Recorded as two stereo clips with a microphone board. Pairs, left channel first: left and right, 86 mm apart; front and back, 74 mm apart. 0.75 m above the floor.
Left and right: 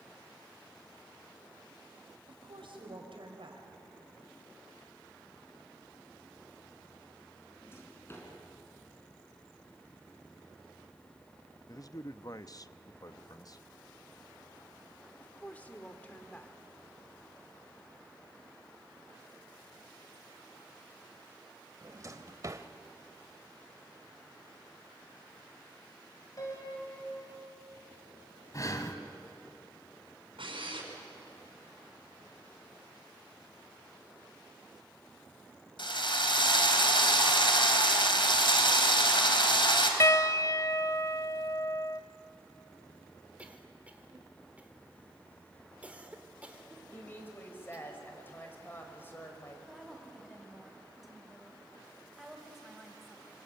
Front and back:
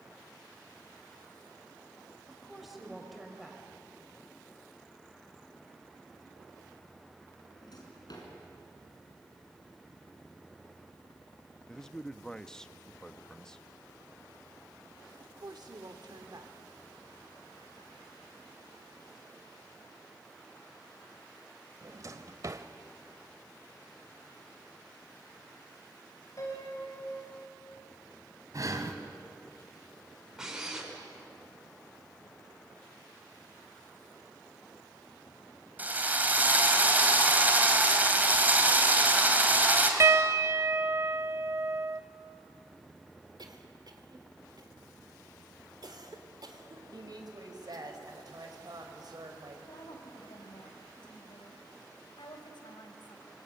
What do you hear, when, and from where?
2.3 s a woman speaking: 90° right, 4.5 m
7.5 s a drawer: 30° left, 5 m
11.7 s a man speaking: 80° left, 0.6 m
15.2 s a woman speaking: 160° left, 1.9 m
21.8 s a drawer: 140° right, 1.1 m
26.4 s a piano: 45° left, 5.5 m
28.5 s breathing: 140° left, 1.9 m
30.4 s a drill: 100° right, 5.5 m
35.8 s a drill: 115° left, 3 m
40.0 s a piano: 140° left, 0.7 m
43.4 s a cough: 160° right, 3 m
46.9 s a woman speaking: 155° left, 4.5 m
49.7 s a woman speaking: straight ahead, 4 m